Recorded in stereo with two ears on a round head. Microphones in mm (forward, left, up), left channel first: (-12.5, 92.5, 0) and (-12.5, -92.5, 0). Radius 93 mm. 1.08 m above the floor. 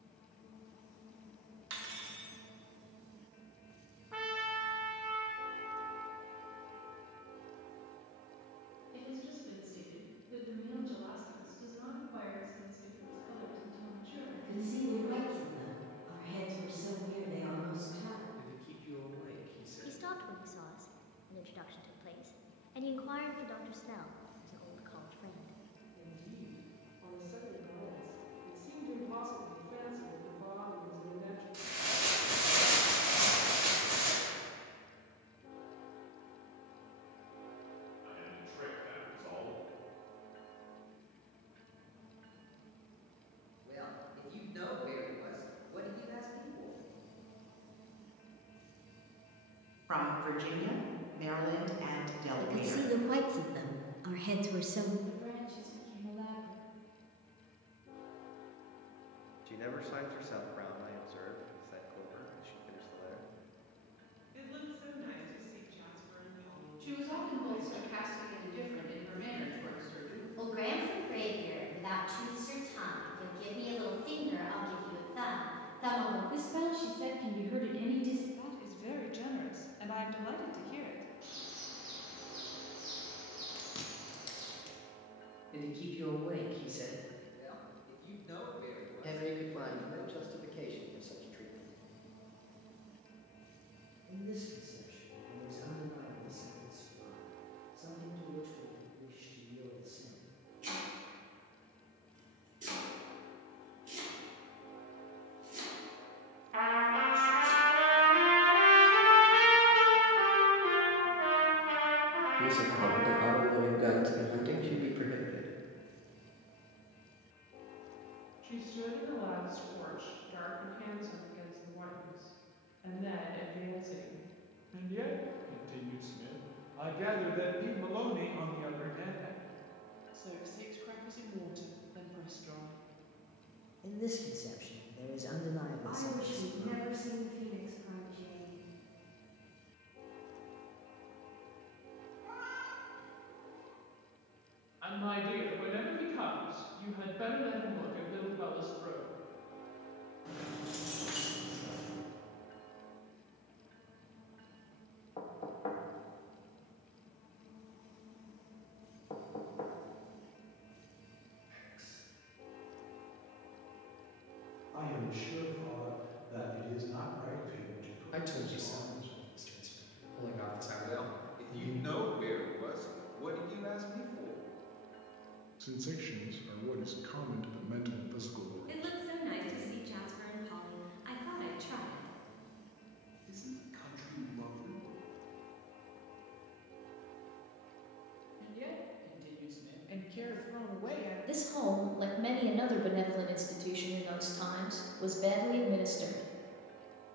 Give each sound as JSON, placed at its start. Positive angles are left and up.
{"t": 1.7, "sound": "cutlery clinking", "side_deg": -60, "distance_m": 0.8}
{"t": 4.1, "sound": "a trumpet", "side_deg": -5, "distance_m": 0.5}
{"t": 8.9, "sound": "a woman speaking", "side_deg": -35, "distance_m": 2.0}
{"t": 14.3, "sound": "a woman speaking", "side_deg": -60, "distance_m": 1.2}
{"t": 18.4, "sound": "a man speaking", "side_deg": 40, "distance_m": 0.9}
{"t": 19.9, "sound": "a woman speaking", "side_deg": 55, "distance_m": 0.5}
{"t": 26.0, "sound": "a woman speaking", "side_deg": -30, "distance_m": 1.5}
{"t": 31.5, "sound": "tearing paper", "side_deg": -85, "distance_m": 2.0}
{"t": 38.0, "sound": "a man speaking", "side_deg": -40, "distance_m": 1.1}
{"t": 43.6, "sound": "a man speaking", "side_deg": -50, "distance_m": 1.4}
{"t": 49.9, "sound": "a woman speaking", "side_deg": -80, "distance_m": 1.1}
{"t": 52.4, "sound": "a woman speaking", "side_deg": -45, "distance_m": 0.6}
{"t": 55.0, "sound": "a woman speaking", "side_deg": -25, "distance_m": 0.7}
{"t": 59.5, "sound": "a man speaking", "side_deg": 50, "distance_m": 0.6}
{"t": 64.3, "sound": "a woman speaking", "side_deg": -35, "distance_m": 1.6}
{"t": 66.8, "sound": "a woman speaking", "side_deg": -85, "distance_m": 2.5}
{"t": 70.4, "sound": "a woman speaking", "side_deg": 5, "distance_m": 1.6}
{"t": 76.3, "sound": "a woman speaking", "side_deg": -25, "distance_m": 0.6}
{"t": 78.4, "sound": "a woman speaking", "side_deg": 30, "distance_m": 0.6}
{"t": 81.2, "sound": "a bird", "side_deg": -70, "distance_m": 2.0}
{"t": 83.5, "sound": "chewing", "side_deg": 25, "distance_m": 0.7}
{"t": 85.5, "sound": "a man speaking", "side_deg": -5, "distance_m": 1.5}
{"t": 87.3, "sound": "a man speaking", "side_deg": 15, "distance_m": 1.2}
{"t": 89.0, "sound": "a man speaking", "side_deg": 5, "distance_m": 1.0}
{"t": 94.1, "sound": "a man speaking", "side_deg": -50, "distance_m": 0.8}
{"t": 100.6, "sound": "chopping", "side_deg": -40, "distance_m": 1.5}
{"t": 106.5, "sound": "a trumpet", "side_deg": -40, "distance_m": 1.4}
{"t": 112.4, "sound": "a man speaking", "side_deg": -25, "distance_m": 0.7}
{"t": 118.4, "sound": "a woman speaking", "side_deg": 35, "distance_m": 1.3}
{"t": 124.7, "sound": "a man speaking", "side_deg": -10, "distance_m": 0.8}
{"t": 130.1, "sound": "a woman speaking", "side_deg": -25, "distance_m": 0.8}
{"t": 133.8, "sound": "a man speaking", "side_deg": 15, "distance_m": 0.6}
{"t": 135.8, "sound": "a woman speaking", "side_deg": -60, "distance_m": 0.8}
{"t": 142.2, "sound": "a cat meowing", "side_deg": -10, "distance_m": 0.6}
{"t": 144.8, "sound": "a woman speaking", "side_deg": -15, "distance_m": 1.5}
{"t": 150.2, "sound": "keys jangling", "side_deg": 0, "distance_m": 1.4}
{"t": 155.2, "sound": "knocking", "side_deg": 25, "distance_m": 0.6}
{"t": 161.5, "sound": "whispering", "side_deg": -65, "distance_m": 1.4}
{"t": 164.7, "sound": "a man speaking", "side_deg": -20, "distance_m": 2.0}
{"t": 168.1, "sound": "a man speaking", "side_deg": 40, "distance_m": 1.1}
{"t": 170.8, "sound": "a man speaking", "side_deg": 5, "distance_m": 1.2}
{"t": 175.6, "sound": "a man speaking", "side_deg": -55, "distance_m": 0.5}
{"t": 178.7, "sound": "a woman speaking", "side_deg": -50, "distance_m": 1.1}
{"t": 183.3, "sound": "a man speaking", "side_deg": -50, "distance_m": 1.1}
{"t": 188.4, "sound": "a man speaking", "side_deg": -45, "distance_m": 1.1}
{"t": 189.9, "sound": "a woman speaking", "side_deg": 20, "distance_m": 0.7}
{"t": 191.3, "sound": "a woman speaking", "side_deg": -25, "distance_m": 0.7}